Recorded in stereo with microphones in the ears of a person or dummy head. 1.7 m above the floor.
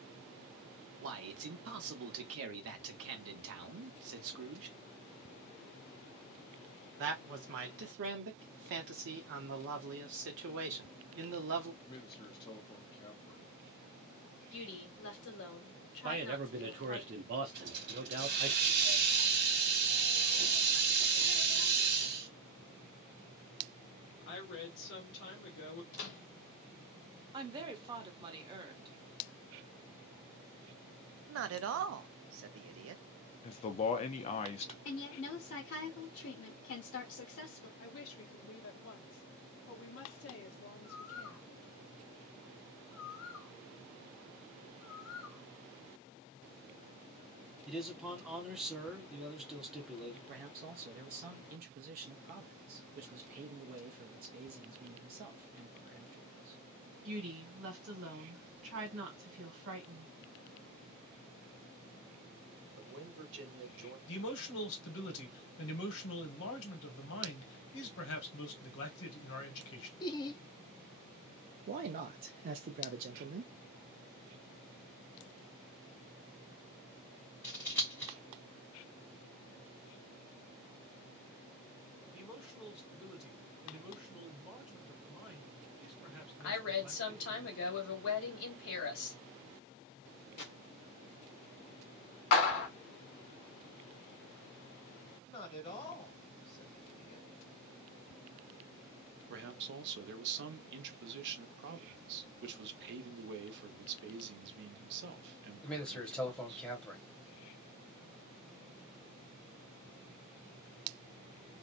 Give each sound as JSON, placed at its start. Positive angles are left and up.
{"t": 1.0, "sound": "a man speaking", "side_deg": -70, "distance_m": 0.8}
{"t": 7.0, "sound": "a man speaking", "side_deg": -55, "distance_m": 0.8}
{"t": 11.8, "sound": "a man speaking", "side_deg": 20, "distance_m": 0.6}
{"t": 14.5, "sound": "a woman speaking", "side_deg": 70, "distance_m": 1.1}
{"t": 16.0, "sound": "a man speaking", "side_deg": -35, "distance_m": 0.6}
{"t": 17.5, "sound": "a hiss", "side_deg": -55, "distance_m": 1.1}
{"t": 24.2, "sound": "a woman speaking", "side_deg": 50, "distance_m": 1.0}
{"t": 25.9, "sound": "a microwave", "side_deg": 40, "distance_m": 0.5}
{"t": 27.3, "sound": "a woman speaking", "side_deg": -25, "distance_m": 0.9}
{"t": 31.3, "sound": "a man speaking", "side_deg": -70, "distance_m": 0.5}
{"t": 33.4, "sound": "a man speaking", "side_deg": 35, "distance_m": 0.5}
{"t": 34.9, "sound": "a woman speaking", "side_deg": 60, "distance_m": 0.8}
{"t": 37.8, "sound": "a woman speaking", "side_deg": 65, "distance_m": 0.9}
{"t": 40.8, "sound": "a bird", "side_deg": 65, "distance_m": 1.3}
{"t": 47.6, "sound": "a man speaking", "side_deg": -5, "distance_m": 1.1}
{"t": 50.3, "sound": "a man speaking", "side_deg": -45, "distance_m": 0.6}
{"t": 57.0, "sound": "a woman speaking", "side_deg": -70, "distance_m": 1.4}
{"t": 62.8, "sound": "a man speaking", "side_deg": -75, "distance_m": 1.0}
{"t": 64.1, "sound": "a man speaking", "side_deg": 75, "distance_m": 1.3}
{"t": 70.0, "sound": "laughter", "side_deg": 25, "distance_m": 0.6}
{"t": 71.7, "sound": "a man speaking", "side_deg": -45, "distance_m": 0.5}
{"t": 77.4, "sound": "scissors", "side_deg": 10, "distance_m": 0.9}
{"t": 82.1, "sound": "a man speaking", "side_deg": 0, "distance_m": 0.9}
{"t": 86.4, "sound": "a woman speaking", "side_deg": 60, "distance_m": 1.1}
{"t": 90.4, "sound": "a gunshot", "side_deg": 40, "distance_m": 0.8}
{"t": 92.3, "sound": "a clap", "side_deg": 65, "distance_m": 1.5}
{"t": 95.2, "sound": "a man speaking", "side_deg": 30, "distance_m": 1.3}
{"t": 99.3, "sound": "a man speaking", "side_deg": -60, "distance_m": 0.7}
{"t": 105.6, "sound": "a man speaking", "side_deg": 5, "distance_m": 0.9}